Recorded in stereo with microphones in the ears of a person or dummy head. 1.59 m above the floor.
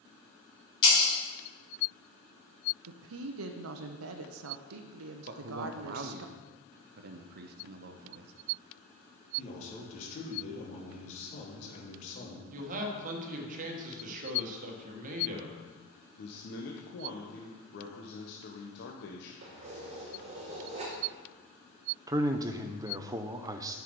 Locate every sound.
0.8 s breaking glass: 30° left (ahead or behind), 3 m
2.9 s a woman speaking: 80° right, 0.6 m
5.3 s a man speaking: 55° right (ahead or behind), 0.8 m
9.4 s a man speaking: 40° left (ahead or behind), 2 m
12.5 s a man speaking: 45° right (ahead or behind), 1.7 m
16.2 s a man speaking: 60° left (ahead or behind), 0.9 m
19.4 s keys jangling: 30° right (ahead or behind), 0.9 m
22.1 s a man speaking: 20° right (ahead or behind), 0.5 m